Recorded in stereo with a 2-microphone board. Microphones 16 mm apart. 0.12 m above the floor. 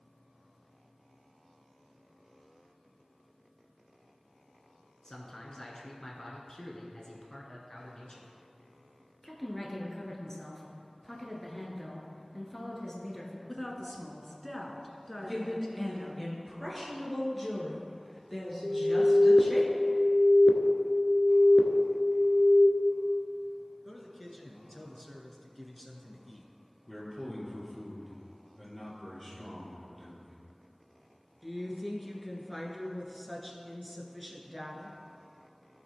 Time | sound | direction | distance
5.0 | a man speaking | 30° left (ahead or behind) | 1.5 m
9.2 | a woman speaking | 20° left (ahead or behind) | 1.5 m
13.5 | a woman speaking | 15° left (ahead or behind) | 1.2 m
15.2 | a woman speaking | centre (ahead or behind) | 2 m
18.6 | an alarm | 15° right (ahead or behind) | 1.0 m
23.9 | a man speaking | 10° left (ahead or behind) | 1.3 m
26.9 | a man speaking | 20° left (ahead or behind) | 2.5 m
31.4 | a woman speaking | centre (ahead or behind) | 1.3 m